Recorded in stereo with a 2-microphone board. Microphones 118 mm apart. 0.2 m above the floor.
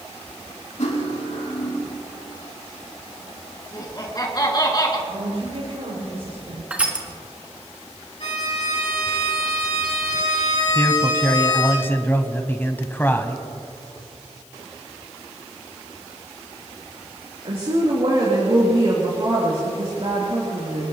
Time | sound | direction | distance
0.8 | cutlery clinking | 80° left | 4.5 m
3.7 | laughter | 35° left (ahead or behind) | 2.5 m
5.1 | a woman speaking | 60° right (ahead or behind) | 7 m
6.7 | crushing | 10° right (ahead or behind) | 2.5 m
8.2 | a violin | 60° left (ahead or behind) | 6.5 m
10.8 | a man speaking | 20° left (ahead or behind) | 1.0 m
17.4 | a woman speaking | 50° right (ahead or behind) | 3 m